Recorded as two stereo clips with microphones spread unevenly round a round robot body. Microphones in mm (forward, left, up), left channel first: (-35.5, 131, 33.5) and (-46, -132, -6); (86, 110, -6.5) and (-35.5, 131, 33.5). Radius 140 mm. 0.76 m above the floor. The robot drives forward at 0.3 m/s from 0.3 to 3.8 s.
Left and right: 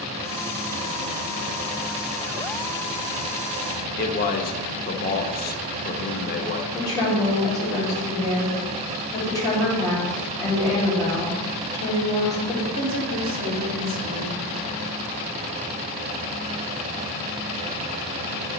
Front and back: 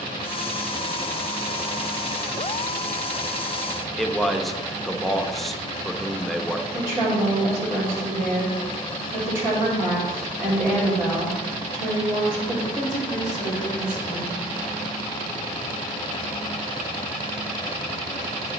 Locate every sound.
4.0 s a man speaking: 45° left, 0.6 m
6.7 s a woman speaking: 170° left, 2 m
12.8 s a woman speaking: 125° right, 2.5 m